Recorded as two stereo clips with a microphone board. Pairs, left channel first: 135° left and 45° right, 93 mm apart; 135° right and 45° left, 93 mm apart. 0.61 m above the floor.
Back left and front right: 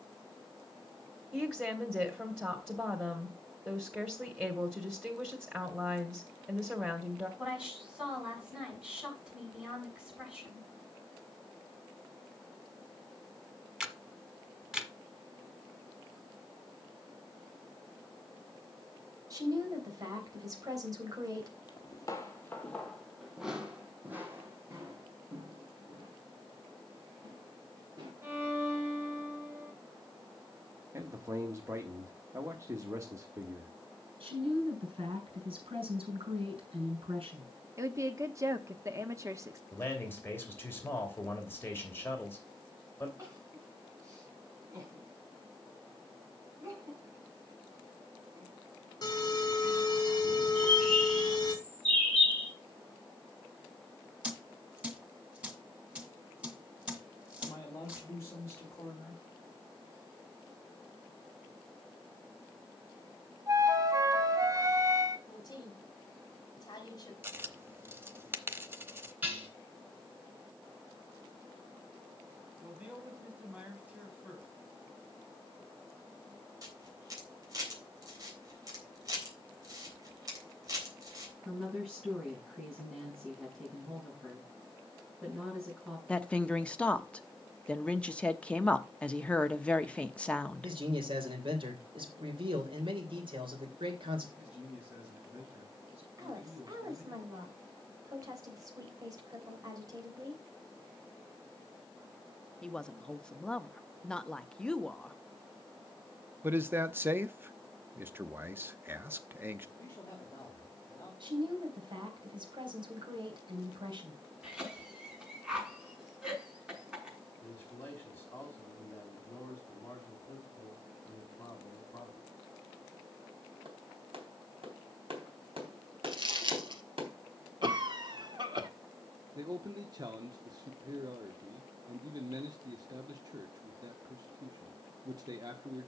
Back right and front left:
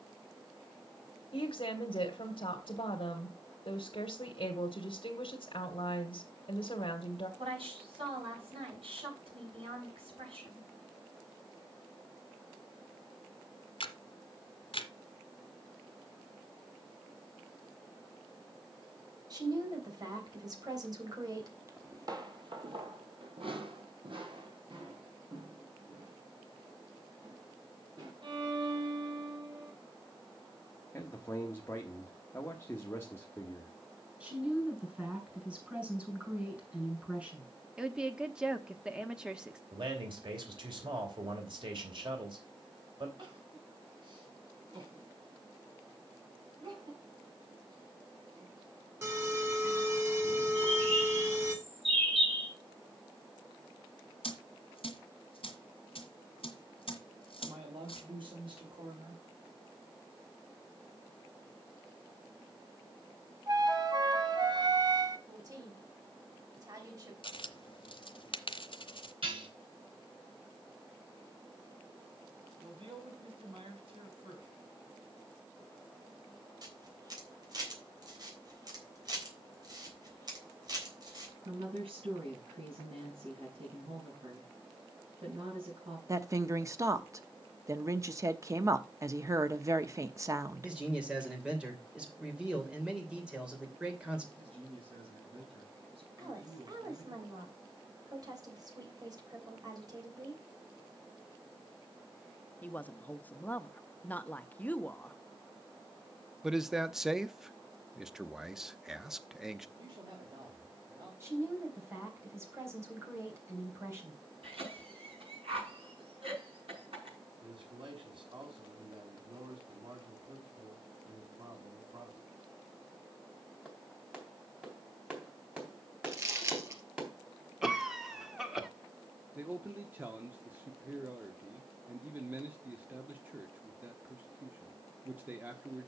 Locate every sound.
1.3 s a woman speaking: 115° right, 1.7 m
7.4 s a woman speaking: 35° left, 6.5 m
13.8 s a camera shutter: 130° right, 1.0 m
19.3 s a woman speaking: straight ahead, 3 m
21.7 s footsteps: 100° left, 1.3 m; by 28.1 s straight ahead, 4.5 m
28.2 s a violin: 15° left, 2 m
30.9 s a man speaking: 85° right, 1.1 m
34.2 s a woman speaking: 30° right, 5 m
37.8 s a woman speaking: 30° right, 1.1 m
39.7 s a man speaking: 70° left, 3 m
43.2 s crying: 10° left, 4 m
49.0 s an alarm: 100° left, 3 m
50.5 s a bird: 55° left, 4 m
54.2 s a dropped coin: 120° right, 1.8 m
57.4 s a man speaking: 70° left, 4 m
63.5 s a flute: 5° left, 1.3 m
65.3 s a woman speaking: 90° left, 3.5 m
67.2 s a dropped coin: 110° right, 0.9 m
69.2 s dishes clattering: 25° left, 5 m
72.6 s a man speaking: 30° left, 3.5 m
76.6 s a camera shutter: straight ahead, 3.5 m
81.5 s a woman speaking: 40° left, 5 m
86.1 s a woman speaking: 65° left, 0.8 m
90.6 s a man speaking: 35° right, 3 m
94.4 s a man speaking: 35° left, 5.5 m
96.2 s a woman speaking: straight ahead, 3.5 m
102.6 s a woman speaking: 160° right, 0.6 m
106.4 s a man speaking: 35° right, 0.6 m
109.8 s a man speaking: 70° left, 2.5 m
111.2 s a woman speaking: 15° right, 3.5 m
114.4 s a cough: 35° left, 6 m
117.4 s a man speaking: 70° left, 4 m
123.7 s a clap: 35° right, 3.5 m
126.0 s crumpling: 15° right, 2 m
127.6 s a cough: 40° right, 1.6 m
129.3 s a man speaking: 20° right, 0.9 m